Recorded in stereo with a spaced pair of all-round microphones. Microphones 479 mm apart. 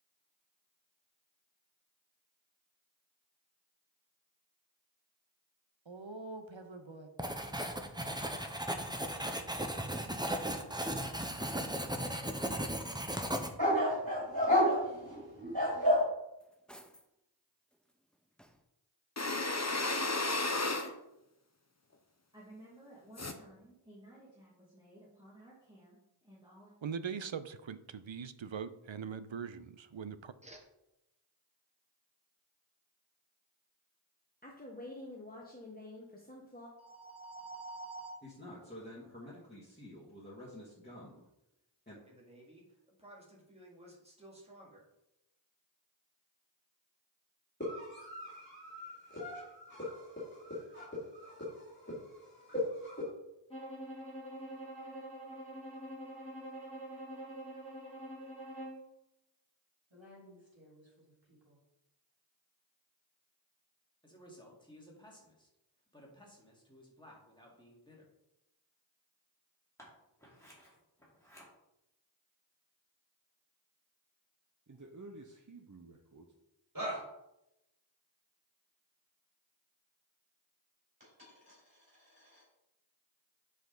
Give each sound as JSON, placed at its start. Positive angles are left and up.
{"t": 5.8, "sound": "a woman speaking", "side_deg": -70, "distance_m": 1.0}
{"t": 7.2, "sound": "writing", "side_deg": -10, "distance_m": 0.6}
{"t": 13.6, "sound": "a dog barking", "side_deg": -55, "distance_m": 3.5}
{"t": 16.4, "sound": "cutlery clinking", "side_deg": 0, "distance_m": 0.5}
{"t": 19.2, "sound": "breathing", "side_deg": 35, "distance_m": 0.6}
{"t": 22.3, "sound": "a woman speaking", "side_deg": -10, "distance_m": 1.9}
{"t": 26.8, "sound": "a man speaking", "side_deg": -70, "distance_m": 0.5}
{"t": 30.4, "sound": "a whoosh", "side_deg": -15, "distance_m": 0.8}
{"t": 34.4, "sound": "a woman speaking", "side_deg": 20, "distance_m": 0.9}
{"t": 36.8, "sound": "a phone ringing", "side_deg": -20, "distance_m": 4.0}
{"t": 38.2, "sound": "a man speaking", "side_deg": 20, "distance_m": 1.4}
{"t": 42.0, "sound": "a man speaking", "side_deg": -15, "distance_m": 1.9}
{"t": 47.6, "sound": "a scream", "side_deg": 25, "distance_m": 2.5}
{"t": 53.5, "sound": "a violin", "side_deg": 15, "distance_m": 2.0}
{"t": 59.9, "sound": "a woman speaking", "side_deg": -70, "distance_m": 3.0}
{"t": 64.0, "sound": "a man speaking", "side_deg": 10, "distance_m": 2.0}
{"t": 69.8, "sound": "scissors", "side_deg": 5, "distance_m": 2.0}
{"t": 74.7, "sound": "a man speaking", "side_deg": -40, "distance_m": 0.7}
{"t": 76.8, "sound": "a shout", "side_deg": -45, "distance_m": 4.0}
{"t": 81.0, "sound": "a dropped coin", "side_deg": -50, "distance_m": 4.0}